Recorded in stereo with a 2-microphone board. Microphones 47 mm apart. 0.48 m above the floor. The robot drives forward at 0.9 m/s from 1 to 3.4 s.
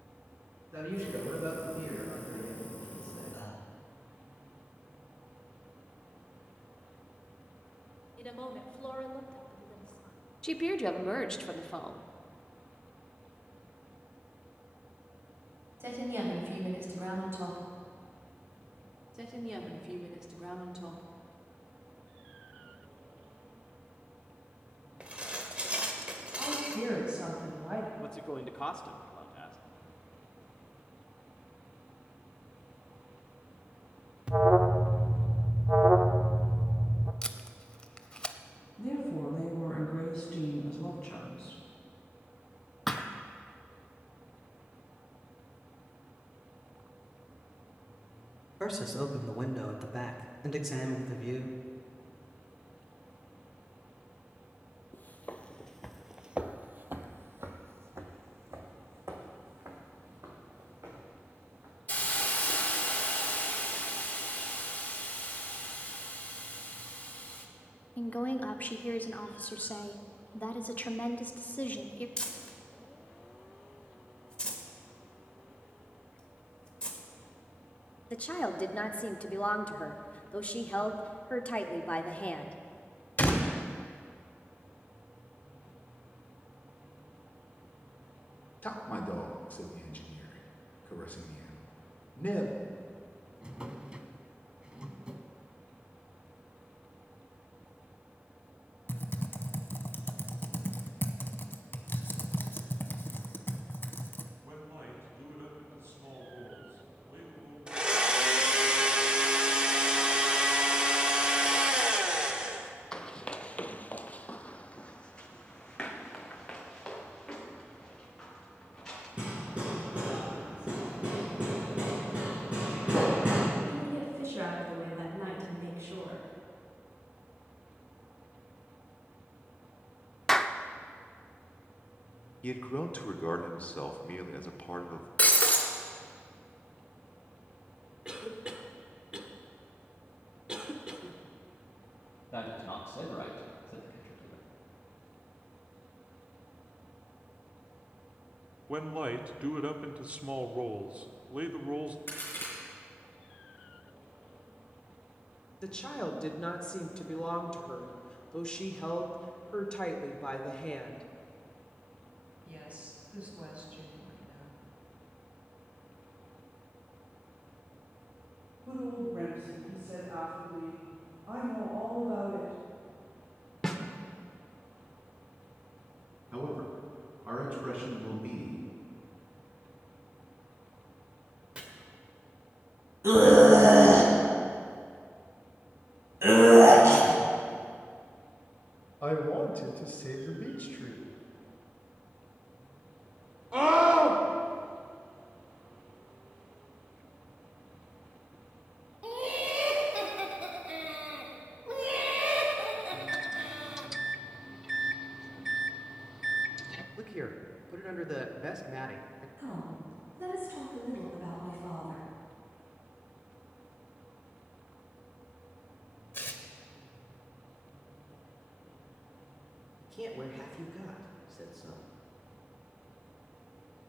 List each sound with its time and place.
0.7 s a man speaking: 80° right, 6 m; by 3.4 s 70° right (ahead or behind), 6.5 m
3.3 s breathing: 60° left (ahead or behind), 1.2 m
8.2 s a woman speaking: 25° left (ahead or behind), 1.1 m
10.4 s a woman speaking: 15° left (ahead or behind), 0.8 m
15.8 s a woman speaking: 55° right (ahead or behind), 3.5 m
19.1 s a woman speaking: 15° right (ahead or behind), 1.1 m
25.0 s dishes clattering: 25° right (ahead or behind), 1.1 m
26.4 s a woman speaking: 20° right (ahead or behind), 3 m
28.0 s a man speaking: 15° left (ahead or behind), 0.8 m
34.3 s an alarm: 25° right (ahead or behind), 0.6 m
37.2 s tape being pulled: 20° left (ahead or behind), 0.6 m
38.8 s a woman speaking: 20° left (ahead or behind), 3 m
42.9 s a thud: centre (ahead or behind), 1.1 m
48.6 s a man speaking: 5° right (ahead or behind), 1.3 m
54.9 s footsteps: 45° left (ahead or behind), 0.9 m; by 61.7 s 80° right, 3.5 m
61.9 s a hiss: 35° left (ahead or behind), 1.5 m
68.0 s a woman speaking: 35° left (ahead or behind), 0.9 m
72.2 s crumpling: 20° left (ahead or behind), 1.5 m
78.1 s a woman speaking: 30° left (ahead or behind), 0.9 m
83.2 s a door slam: 35° left (ahead or behind), 1.6 m
88.6 s a man speaking: 35° left (ahead or behind), 1.6 m
93.4 s a drawer: 25° right (ahead or behind), 0.9 m
98.9 s typing on a keyboard: 50° left (ahead or behind), 0.8 m
104.4 s a man speaking: 65° right (ahead or behind), 3.5 m
107.7 s a blender: 20° right (ahead or behind), 1.0 m
112.9 s running footsteps: 15° left (ahead or behind), 0.8 m
119.2 s hammering: 25° right (ahead or behind), 5 m
123.7 s a woman speaking: 80° right, 4 m
130.3 s a clap: 5° left (ahead or behind), 0.5 m
132.4 s a man speaking: 30° left (ahead or behind), 1.0 m
135.2 s breaking glass: 30° left (ahead or behind), 1.7 m
138.1 s a cough: 20° right (ahead or behind), 1.4 m
142.3 s a man speaking: 50° left (ahead or behind), 1.9 m
148.7 s a man speaking: 30° right (ahead or behind), 0.8 m
152.1 s a crack: 50° left (ahead or behind), 5 m
155.6 s a woman speaking: 20° left (ahead or behind), 1.4 m
162.4 s a woman speaking: 30° right (ahead or behind), 3 m
168.7 s a woman speaking: 65° right (ahead or behind), 2.5 m
173.6 s a snare drum: 5° left (ahead or behind), 1.3 m
176.3 s a man speaking: 40° right (ahead or behind), 4.5 m
181.6 s chopping: 25° right (ahead or behind), 1.8 m
183.0 s a scream: 75° right (ahead or behind), 3.5 m
189.0 s a man speaking: 35° left (ahead or behind), 1.8 m
193.5 s a scream: 25° right (ahead or behind), 1.4 m
199.0 s laughter: 30° right (ahead or behind), 1.3 m
202.9 s a microwave: 10° right (ahead or behind), 0.6 m
207.0 s a man speaking: 15° right (ahead or behind), 1.1 m
209.4 s a woman speaking: 55° right (ahead or behind), 6 m
216.1 s tearing paper: 50° left (ahead or behind), 1.1 m
219.8 s a man speaking: 5° right (ahead or behind), 1.6 m